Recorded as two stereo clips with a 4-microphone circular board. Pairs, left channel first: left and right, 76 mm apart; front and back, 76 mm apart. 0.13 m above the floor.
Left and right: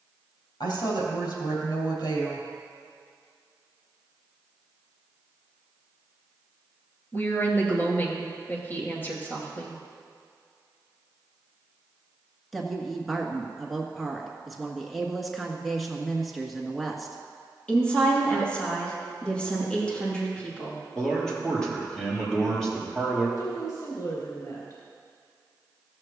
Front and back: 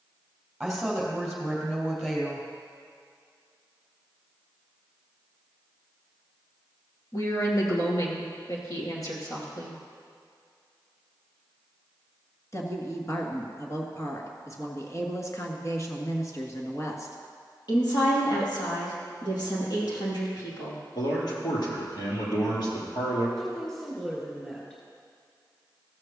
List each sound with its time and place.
0.6 s a woman speaking: 85° left, 3 m
7.1 s a woman speaking: 30° left, 2.5 m
12.5 s a woman speaking: straight ahead, 1.5 m
17.7 s a woman speaking: 15° left, 4 m
20.9 s a man speaking: 5° left, 4 m
23.4 s a woman speaking: 80° left, 2 m